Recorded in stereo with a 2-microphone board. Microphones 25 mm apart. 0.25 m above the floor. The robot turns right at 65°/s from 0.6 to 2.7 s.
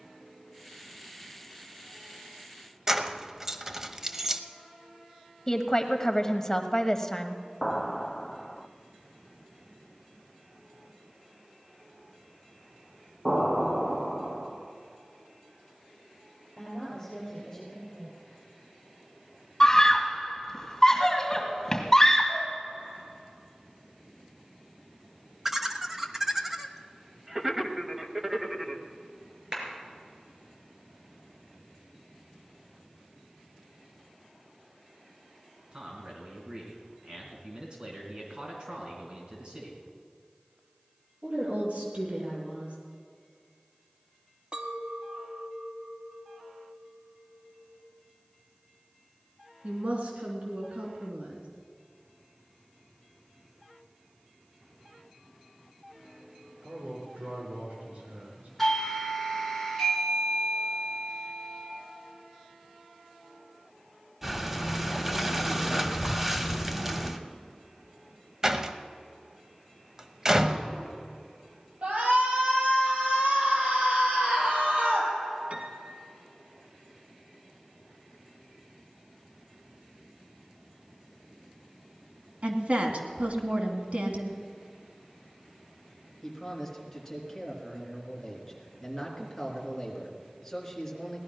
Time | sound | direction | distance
2.9 | keys jangling | 15° right (ahead or behind) | 0.7 m
5.5 | a woman speaking | 25° left (ahead or behind) | 1.1 m
7.6 | an explosion | 15° left (ahead or behind) | 0.5 m
13.2 | an explosion | 20° right (ahead or behind) | 6 m
16.6 | a woman speaking | 15° left (ahead or behind) | 5.5 m
19.6 | a scream | 20° left (ahead or behind) | 1.8 m
25.4 | laughter | 15° right (ahead or behind) | 1.0 m
29.5 | a clap | 25° right (ahead or behind) | 4.5 m
35.7 | a man speaking | 40° right (ahead or behind) | 3.5 m
41.2 | a woman speaking | 60° right (ahead or behind) | 6 m
44.5 | a clink | 50° right (ahead or behind) | 1.1 m
49.6 | a woman speaking | 60° right (ahead or behind) | 2.5 m
56.6 | a man speaking | 70° right (ahead or behind) | 4.5 m
58.6 | a doorbell | centre (ahead or behind) | 3.5 m
64.2 | breathing | 10° right (ahead or behind) | 1.1 m
68.4 | a door slam | 20° right (ahead or behind) | 0.8 m
71.8 | a shout | 60° right (ahead or behind) | 7 m
75.5 | a piano | 55° right (ahead or behind) | 1.6 m
82.4 | a woman speaking | 60° right (ahead or behind) | 2 m
86.2 | a man speaking | 10° left (ahead or behind) | 3 m